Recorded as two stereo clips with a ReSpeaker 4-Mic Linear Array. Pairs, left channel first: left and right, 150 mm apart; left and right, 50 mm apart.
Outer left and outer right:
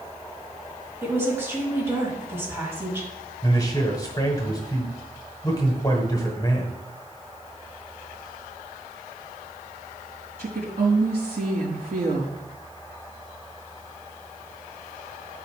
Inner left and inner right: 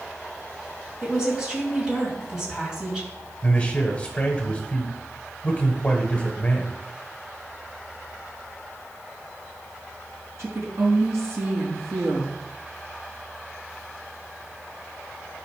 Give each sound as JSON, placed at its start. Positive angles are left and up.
{"t": 1.0, "sound": "a woman speaking", "side_deg": -15, "distance_m": 4.5}
{"t": 3.4, "sound": "a man speaking", "side_deg": 25, "distance_m": 1.5}
{"t": 10.4, "sound": "a woman speaking", "side_deg": -65, "distance_m": 4.0}